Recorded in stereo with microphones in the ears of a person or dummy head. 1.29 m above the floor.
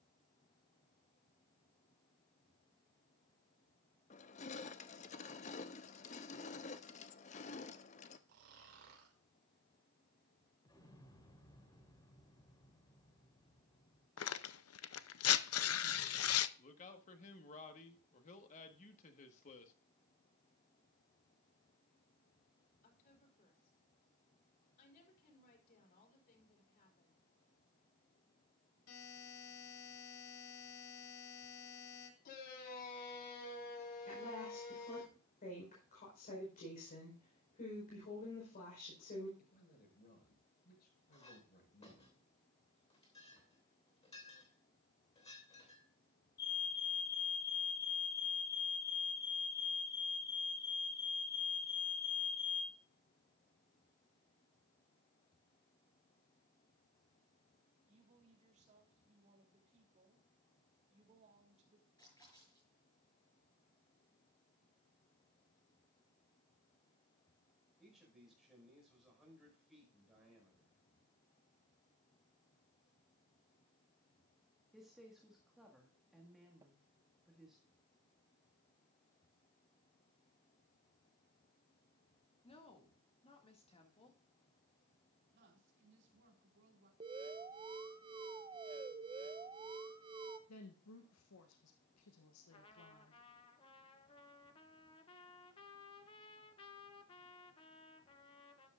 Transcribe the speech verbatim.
Look out for him, Roddy, or he'll add you to his list. October first. I never can write down all the things that have happened. At last, the front bank caught sight of Jason, who, beholding the flash, had so... I let it run, which I won't right now. You believe yourself to be one of the people. You belong to the... Each of these chimneys was a hundred feet in diameter. His face was clever and manly, but his... No, not Miss Temple. Us in this work of world war... Then brute force was pitilessly applied.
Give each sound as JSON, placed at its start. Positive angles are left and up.
{"t": 4.1, "sound": "crushing", "side_deg": 30, "distance_m": 0.6}
{"t": 8.3, "sound": "snoring", "side_deg": -80, "distance_m": 3.0}
{"t": 10.7, "sound": "an explosion", "side_deg": 20, "distance_m": 1.8}
{"t": 14.2, "sound": "tearing paper", "side_deg": 65, "distance_m": 0.6}
{"t": 16.6, "sound": "a man speaking", "side_deg": 35, "distance_m": 1.6}
{"t": 22.8, "sound": "a woman speaking", "side_deg": 45, "distance_m": 5.0}
{"t": 28.9, "sound": "a buzzer", "side_deg": 85, "distance_m": 6.5}
{"t": 32.2, "sound": "a shout", "side_deg": 45, "distance_m": 4.0}
{"t": 34.1, "sound": "a woman speaking", "side_deg": 45, "distance_m": 5.0}
{"t": 39.4, "sound": "a man speaking", "side_deg": 45, "distance_m": 7.0}
{"t": 41.1, "sound": "a clink", "side_deg": 25, "distance_m": 3.0}
{"t": 46.4, "sound": "a fire alarm", "side_deg": 80, "distance_m": 5.5}
{"t": 57.9, "sound": "a woman speaking", "side_deg": -35, "distance_m": 3.0}
{"t": 62.0, "sound": "a splash", "side_deg": 15, "distance_m": 6.0}
{"t": 67.8, "sound": "a man speaking", "side_deg": -5, "distance_m": 5.5}
{"t": 74.7, "sound": "a woman speaking", "side_deg": -5, "distance_m": 1.9}
{"t": 76.6, "sound": "tapping", "side_deg": -25, "distance_m": 1.2}
{"t": 82.4, "sound": "a woman speaking", "side_deg": 25, "distance_m": 2.0}
{"t": 85.3, "sound": "a woman speaking", "side_deg": -70, "distance_m": 3.5}
{"t": 87.0, "sound": "an alarm", "side_deg": -30, "distance_m": 0.7}
{"t": 90.5, "sound": "a woman speaking", "side_deg": 80, "distance_m": 1.3}
{"t": 92.5, "sound": "a trumpet", "side_deg": 25, "distance_m": 1.4}